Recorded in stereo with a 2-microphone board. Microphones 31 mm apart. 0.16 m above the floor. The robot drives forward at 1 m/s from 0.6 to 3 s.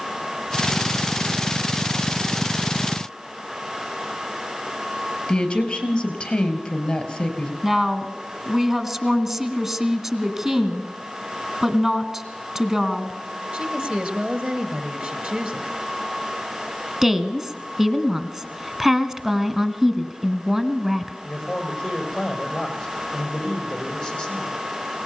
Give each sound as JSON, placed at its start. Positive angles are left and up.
{"t": 5.3, "sound": "a woman speaking", "side_deg": 20, "distance_m": 3.5}
{"t": 7.6, "sound": "a woman speaking", "side_deg": -15, "distance_m": 1.7}
{"t": 13.5, "sound": "a woman speaking", "side_deg": -45, "distance_m": 2.5}
{"t": 17.0, "sound": "a woman speaking", "side_deg": -10, "distance_m": 1.1}
{"t": 21.2, "sound": "a man speaking", "side_deg": 15, "distance_m": 5.5}